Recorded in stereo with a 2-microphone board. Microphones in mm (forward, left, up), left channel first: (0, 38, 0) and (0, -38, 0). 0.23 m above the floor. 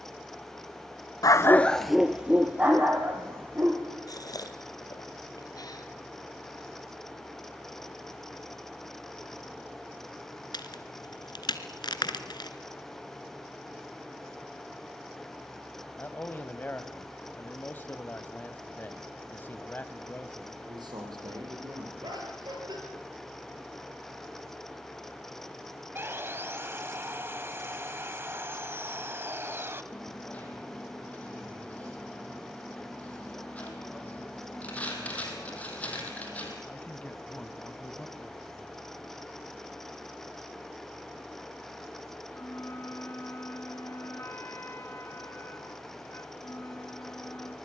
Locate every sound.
1.2 s a dog barking: 55° left (ahead or behind), 0.7 m; by 3.9 s 30° right (ahead or behind), 4 m
4.1 s a gasp: 55° left (ahead or behind), 1.7 m
10.5 s a crack: 70° left (ahead or behind), 1.5 m
16.0 s a man speaking: 25° left (ahead or behind), 1.2 m
20.6 s a man speaking: 70° right (ahead or behind), 7.5 m
22.0 s laughter: 70° right (ahead or behind), 6 m
25.9 s sawing: 35° right (ahead or behind), 0.8 m
29.9 s a dropped coin: 20° left (ahead or behind), 4 m
36.7 s a man speaking: 20° left (ahead or behind), 2 m
42.3 s a flute: 35° left (ahead or behind), 1.2 m